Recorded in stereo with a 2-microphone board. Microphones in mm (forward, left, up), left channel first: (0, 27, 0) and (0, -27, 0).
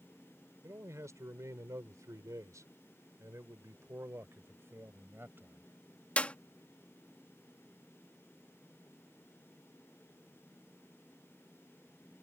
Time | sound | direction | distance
0.6 | a man speaking | 65° right (ahead or behind) | ?
6.2 | a clap | 25° left (ahead or behind) | ?